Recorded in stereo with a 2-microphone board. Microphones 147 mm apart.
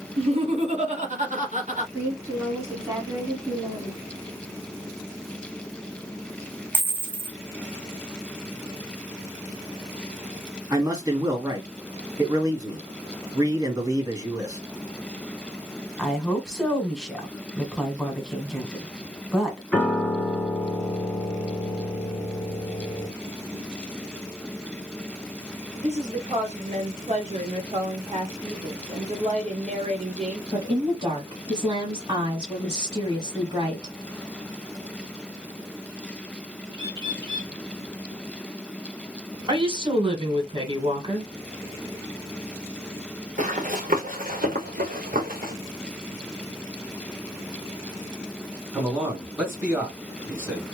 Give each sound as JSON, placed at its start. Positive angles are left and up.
{"t": 0.2, "sound": "laughter", "side_deg": -40, "distance_m": 1.4}
{"t": 1.9, "sound": "a woman speaking", "side_deg": -20, "distance_m": 2.0}
{"t": 6.7, "sound": "a dropped coin", "side_deg": -10, "distance_m": 1.6}
{"t": 10.7, "sound": "a man speaking", "side_deg": -25, "distance_m": 1.8}
{"t": 16.0, "sound": "a woman speaking", "side_deg": 5, "distance_m": 1.7}
{"t": 19.7, "sound": "a piano", "side_deg": 10, "distance_m": 2.0}
{"t": 25.8, "sound": "a woman speaking", "side_deg": -40, "distance_m": 1.9}
{"t": 30.5, "sound": "a woman speaking", "side_deg": -25, "distance_m": 1.4}
{"t": 36.7, "sound": "a bird", "side_deg": -30, "distance_m": 1.4}
{"t": 39.5, "sound": "a woman speaking", "side_deg": -35, "distance_m": 1.8}
{"t": 43.4, "sound": "running footsteps", "side_deg": -60, "distance_m": 1.7}
{"t": 48.7, "sound": "a man speaking", "side_deg": -15, "distance_m": 2.0}